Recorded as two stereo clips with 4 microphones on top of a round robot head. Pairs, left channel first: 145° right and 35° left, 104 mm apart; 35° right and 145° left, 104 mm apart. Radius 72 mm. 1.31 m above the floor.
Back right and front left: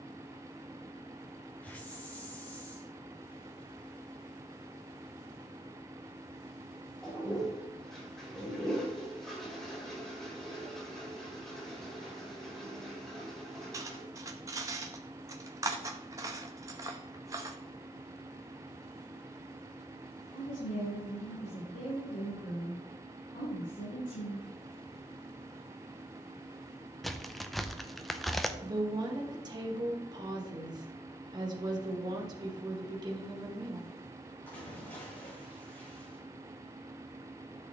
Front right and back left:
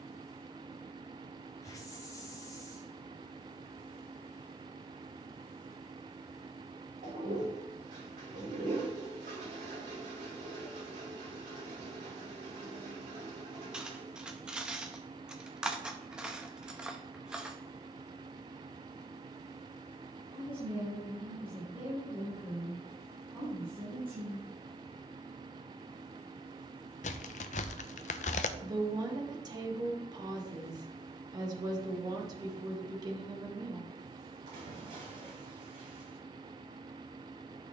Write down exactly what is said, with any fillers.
This battery is a very good girl, only seventeen. The one at the table pauses, as was the wont before the beginning of a meal.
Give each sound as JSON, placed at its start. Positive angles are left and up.
{"t": 1.6, "sound": "a hiss", "azimuth_deg": -75, "distance_m": 0.9}
{"t": 7.0, "sound": "a toilet flushing", "azimuth_deg": 135, "distance_m": 4.5}
{"t": 13.7, "sound": "cutlery clinking", "azimuth_deg": 70, "distance_m": 0.6}
{"t": 20.3, "sound": "a woman speaking", "azimuth_deg": -150, "distance_m": 5.0}
{"t": 27.0, "sound": "a crack", "azimuth_deg": -55, "distance_m": 0.6}
{"t": 28.6, "sound": "a woman speaking", "azimuth_deg": 90, "distance_m": 2.0}
{"t": 34.5, "sound": "a splash", "azimuth_deg": 145, "distance_m": 5.5}